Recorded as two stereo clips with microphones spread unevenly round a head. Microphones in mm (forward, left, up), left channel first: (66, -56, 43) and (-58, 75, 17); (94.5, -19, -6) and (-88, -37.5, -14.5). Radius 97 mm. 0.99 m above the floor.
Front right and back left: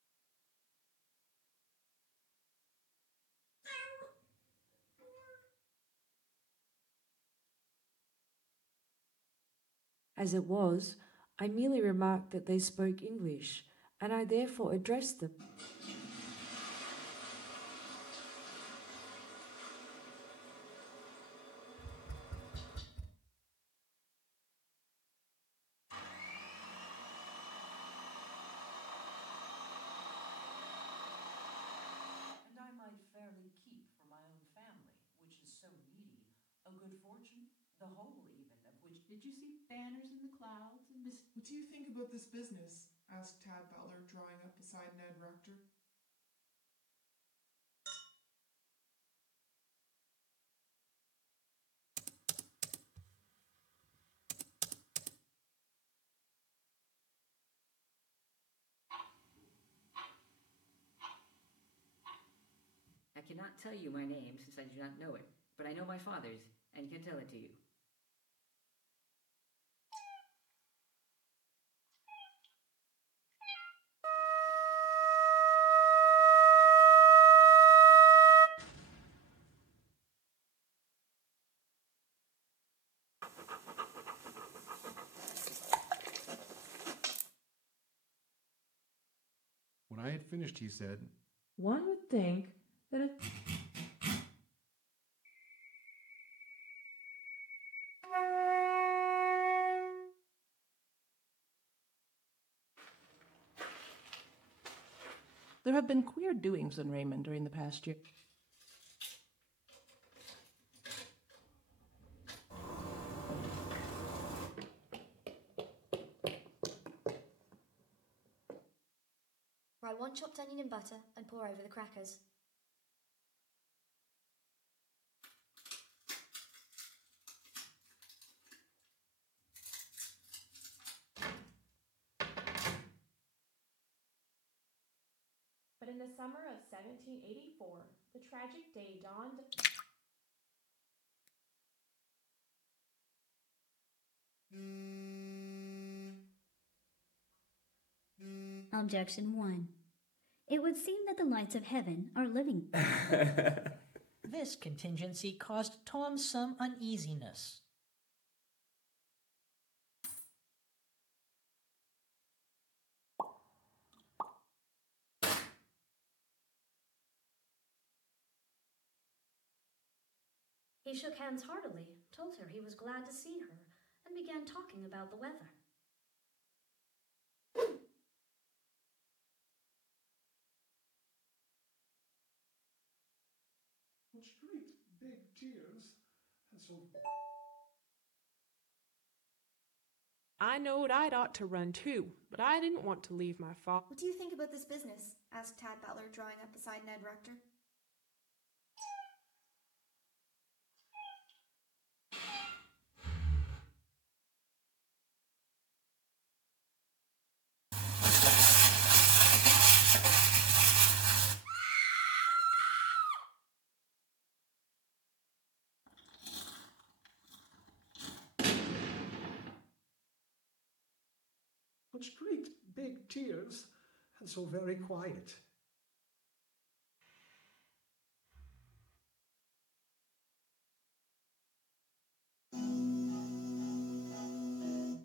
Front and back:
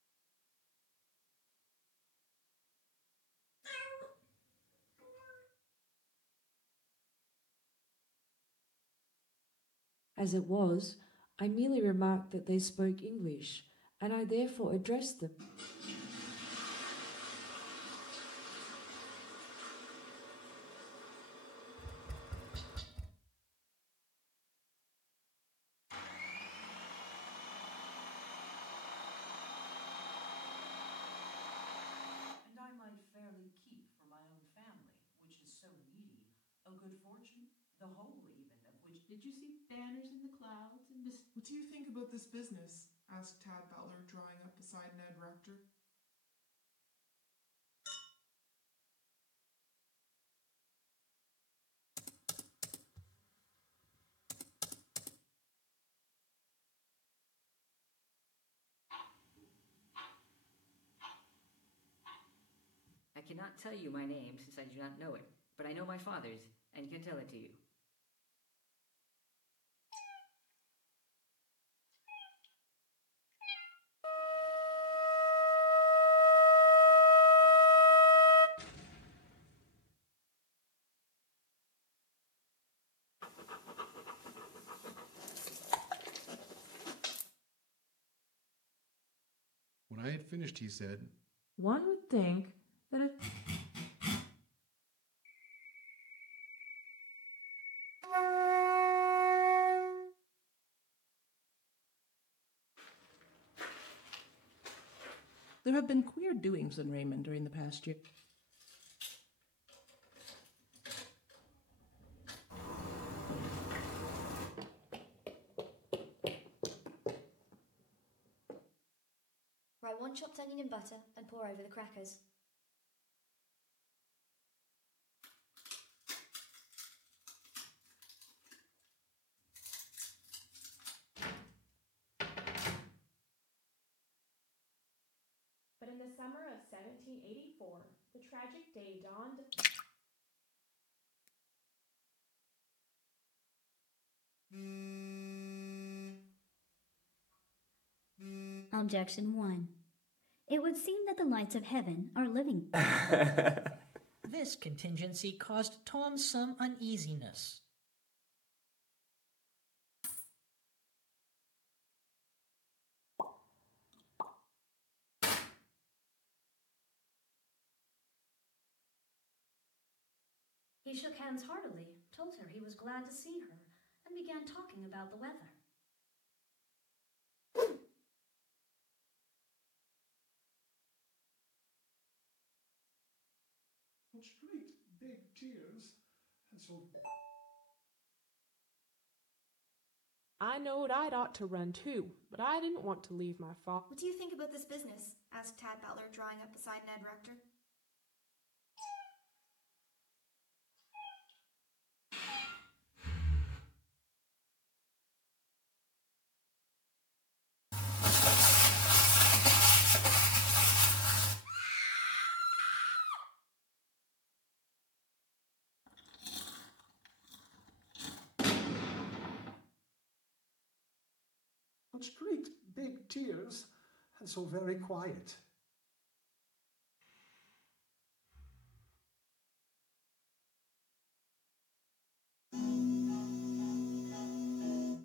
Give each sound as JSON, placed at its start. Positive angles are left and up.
{"t": 3.6, "sound": "a cat meowing", "azimuth_deg": -10, "distance_m": 7.0}
{"t": 10.2, "sound": "a woman speaking", "azimuth_deg": 65, "distance_m": 0.9}
{"t": 15.4, "sound": "a toilet flushing", "azimuth_deg": -15, "distance_m": 5.5}
{"t": 21.8, "sound": "tapping", "azimuth_deg": -85, "distance_m": 1.8}
{"t": 25.9, "sound": "a blender", "azimuth_deg": -30, "distance_m": 4.5}
{"t": 32.4, "sound": "a woman speaking", "azimuth_deg": 55, "distance_m": 8.0}
{"t": 39.1, "sound": "a woman speaking", "azimuth_deg": 30, "distance_m": 7.5}
{"t": 41.4, "sound": "a woman speaking", "azimuth_deg": -10, "distance_m": 6.0}
{"t": 47.9, "sound": "a clink", "azimuth_deg": 30, "distance_m": 3.5}
{"t": 52.0, "sound": "typing on a keyboard", "azimuth_deg": 80, "distance_m": 0.7}
{"t": 58.9, "sound": "ticking", "azimuth_deg": 65, "distance_m": 8.0}
{"t": 63.1, "sound": "a man speaking", "azimuth_deg": -15, "distance_m": 2.0}
{"t": 69.9, "sound": "a cat meowing", "azimuth_deg": 35, "distance_m": 1.3}
{"t": 74.0, "sound": "a flute", "azimuth_deg": 70, "distance_m": 0.9}
{"t": 78.6, "sound": "an explosion", "azimuth_deg": -30, "distance_m": 2.0}
{"t": 83.2, "sound": "breathing", "azimuth_deg": 75, "distance_m": 0.7}
{"t": 89.9, "sound": "a man speaking", "azimuth_deg": -155, "distance_m": 0.8}
{"t": 91.6, "sound": "a woman speaking", "azimuth_deg": 0, "distance_m": 0.7}
{"t": 93.2, "sound": "a zipper", "azimuth_deg": 70, "distance_m": 5.0}
{"t": 95.2, "sound": "a bird", "azimuth_deg": 5, "distance_m": 8.0}
{"t": 98.0, "sound": "a flute", "azimuth_deg": -115, "distance_m": 0.5}
{"t": 102.8, "sound": "footsteps", "azimuth_deg": 35, "distance_m": 7.0}
{"t": 105.7, "sound": "a woman speaking", "azimuth_deg": 50, "distance_m": 0.5}
{"t": 108.0, "sound": "keys jangling", "azimuth_deg": -20, "distance_m": 9.0}
{"t": 112.5, "sound": "a zipper", "azimuth_deg": 10, "distance_m": 5.5}
{"t": 114.6, "sound": "running footsteps", "azimuth_deg": 140, "distance_m": 1.0}
{"t": 119.8, "sound": "a woman speaking", "azimuth_deg": 65, "distance_m": 1.8}
{"t": 125.2, "sound": "a crack", "azimuth_deg": 15, "distance_m": 7.0}
{"t": 131.2, "sound": "a cupboard door", "azimuth_deg": 65, "distance_m": 2.0}
{"t": 135.8, "sound": "a woman speaking", "azimuth_deg": 65, "distance_m": 2.0}
{"t": 139.5, "sound": "a splash", "azimuth_deg": -25, "distance_m": 0.5}
{"t": 144.5, "sound": "a phone buzzing", "azimuth_deg": 0, "distance_m": 3.5}
{"t": 148.7, "sound": "a woman speaking", "azimuth_deg": -20, "distance_m": 0.8}
{"t": 152.7, "sound": "laughter", "azimuth_deg": -90, "distance_m": 1.0}
{"t": 154.3, "sound": "a man speaking", "azimuth_deg": -135, "distance_m": 0.8}
{"t": 160.0, "sound": "a dropped coin", "azimuth_deg": -20, "distance_m": 3.5}
{"t": 163.2, "sound": "a pop", "azimuth_deg": 55, "distance_m": 1.2}
{"t": 165.2, "sound": "crushing", "azimuth_deg": 20, "distance_m": 4.5}
{"t": 170.8, "sound": "a woman speaking", "azimuth_deg": 45, "distance_m": 4.0}
{"t": 177.6, "sound": "a whoosh", "azimuth_deg": 0, "distance_m": 0.7}
{"t": 184.1, "sound": "a man speaking", "azimuth_deg": -30, "distance_m": 7.5}
{"t": 186.9, "sound": "a ringtone", "azimuth_deg": 5, "distance_m": 8.0}
{"t": 190.4, "sound": "a woman speaking", "azimuth_deg": 125, "distance_m": 0.5}
{"t": 193.9, "sound": "a woman speaking", "azimuth_deg": 25, "distance_m": 2.5}
{"t": 198.8, "sound": "a cat meowing", "azimuth_deg": 75, "distance_m": 6.0}
{"t": 202.1, "sound": "breathing", "azimuth_deg": 15, "distance_m": 5.5}
{"t": 207.7, "sound": "crumpling", "azimuth_deg": 75, "distance_m": 1.9}
{"t": 211.4, "sound": "a scream", "azimuth_deg": 70, "distance_m": 4.5}
{"t": 215.9, "sound": "chewing", "azimuth_deg": -25, "distance_m": 4.0}
{"t": 218.4, "sound": "a gunshot", "azimuth_deg": 75, "distance_m": 3.5}
{"t": 221.9, "sound": "a man speaking", "azimuth_deg": -65, "distance_m": 1.9}
{"t": 227.0, "sound": "breathing", "azimuth_deg": 50, "distance_m": 3.5}
{"t": 232.5, "sound": "a piano", "azimuth_deg": 25, "distance_m": 7.0}